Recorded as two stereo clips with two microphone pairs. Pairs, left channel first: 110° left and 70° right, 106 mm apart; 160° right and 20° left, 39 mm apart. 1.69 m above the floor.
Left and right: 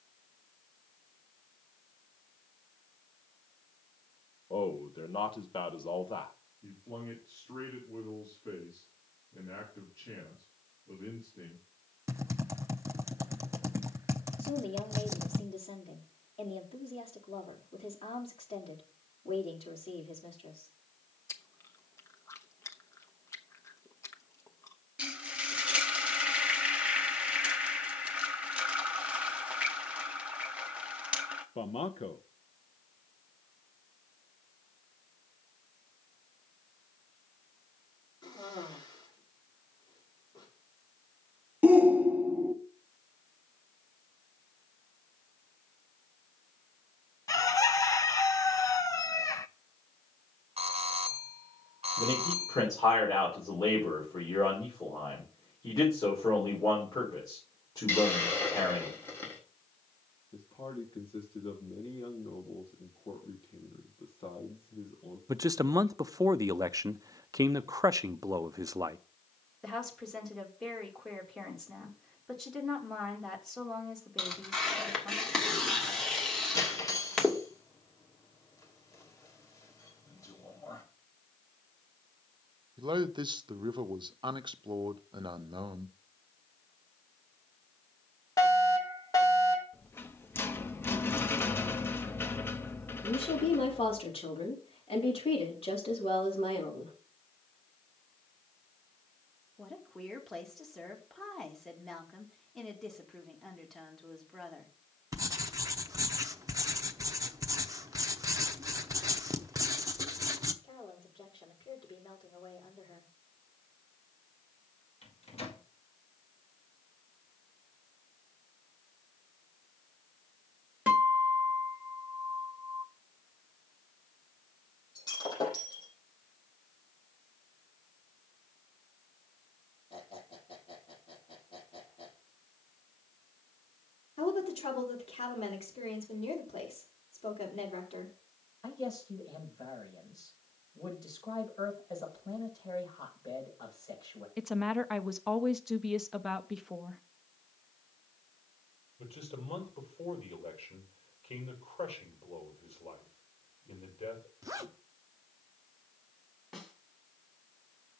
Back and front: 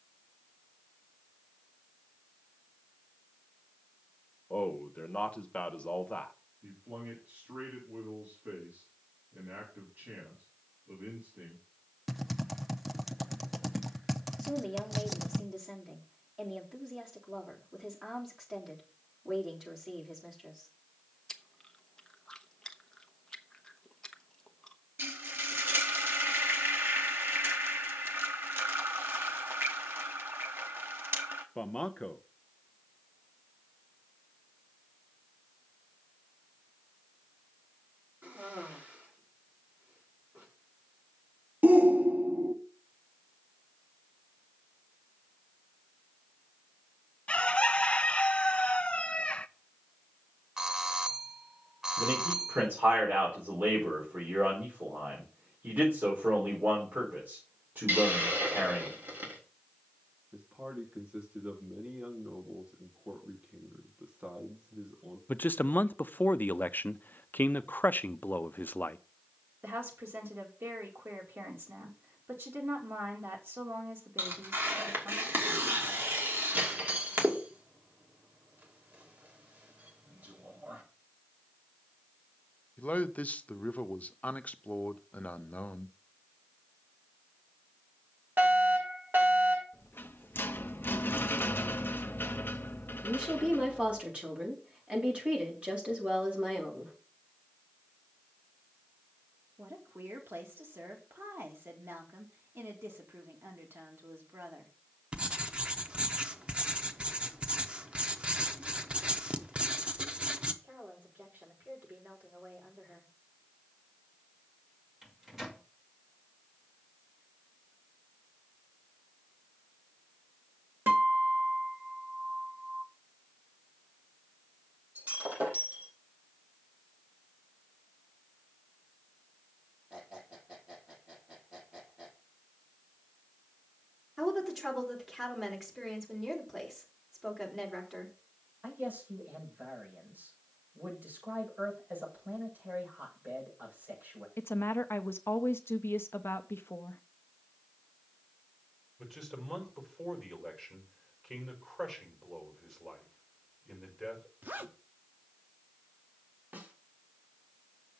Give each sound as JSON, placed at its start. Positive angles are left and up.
{"t": 4.5, "sound": "a man speaking", "azimuth_deg": 145, "distance_m": 1.4}
{"t": 6.6, "sound": "a man speaking", "azimuth_deg": 50, "distance_m": 4.0}
{"t": 12.1, "sound": "typing on a keyboard", "azimuth_deg": -70, "distance_m": 0.6}
{"t": 14.4, "sound": "a woman speaking", "azimuth_deg": 95, "distance_m": 3.5}
{"t": 21.3, "sound": "chewing", "azimuth_deg": 145, "distance_m": 1.0}
{"t": 25.0, "sound": "frying", "azimuth_deg": 5, "distance_m": 1.1}
{"t": 31.6, "sound": "a man speaking", "azimuth_deg": 130, "distance_m": 0.5}
{"t": 38.2, "sound": "a cough", "azimuth_deg": 60, "distance_m": 4.0}
{"t": 41.6, "sound": "a shout", "azimuth_deg": -5, "distance_m": 0.9}
{"t": 47.3, "sound": "a bird", "azimuth_deg": 155, "distance_m": 0.5}
{"t": 50.6, "sound": "a doorbell", "azimuth_deg": -55, "distance_m": 0.8}
{"t": 52.0, "sound": "a man speaking", "azimuth_deg": 55, "distance_m": 4.5}
{"t": 57.9, "sound": "a hiss", "azimuth_deg": 40, "distance_m": 4.0}
{"t": 60.3, "sound": "a man speaking", "azimuth_deg": 75, "distance_m": 2.0}
{"t": 65.3, "sound": "a man speaking", "azimuth_deg": -125, "distance_m": 0.5}
{"t": 69.6, "sound": "a woman speaking", "azimuth_deg": 20, "distance_m": 3.0}
{"t": 74.2, "sound": "tearing paper", "azimuth_deg": 20, "distance_m": 2.5}
{"t": 76.5, "sound": "cutlery clinking", "azimuth_deg": 55, "distance_m": 2.0}
{"t": 82.8, "sound": "a man speaking", "azimuth_deg": -115, "distance_m": 0.7}
{"t": 88.4, "sound": "a fire alarm", "azimuth_deg": 50, "distance_m": 2.5}
{"t": 89.7, "sound": "a rattle", "azimuth_deg": 180, "distance_m": 0.7}
{"t": 93.0, "sound": "a woman speaking", "azimuth_deg": 80, "distance_m": 4.5}
{"t": 99.6, "sound": "a woman speaking", "azimuth_deg": 20, "distance_m": 2.0}
{"t": 105.1, "sound": "writing", "azimuth_deg": -30, "distance_m": 0.8}
{"t": 110.6, "sound": "a woman speaking", "azimuth_deg": 65, "distance_m": 6.0}
{"t": 115.0, "sound": "a microwave", "azimuth_deg": 100, "distance_m": 2.0}
{"t": 120.9, "sound": "a guitar", "azimuth_deg": 5, "distance_m": 2.5}
{"t": 125.0, "sound": "breaking glass", "azimuth_deg": 55, "distance_m": 6.0}
{"t": 129.9, "sound": "a squeak", "azimuth_deg": 80, "distance_m": 5.5}
{"t": 134.2, "sound": "a woman speaking", "azimuth_deg": 100, "distance_m": 3.5}
{"t": 138.6, "sound": "a man speaking", "azimuth_deg": 55, "distance_m": 6.5}
{"t": 144.4, "sound": "a woman speaking", "azimuth_deg": -155, "distance_m": 0.6}
{"t": 149.0, "sound": "a man speaking", "azimuth_deg": 100, "distance_m": 5.0}
{"t": 154.4, "sound": "a zipper", "azimuth_deg": -15, "distance_m": 0.7}
{"t": 156.5, "sound": "a snare drum", "azimuth_deg": 15, "distance_m": 2.5}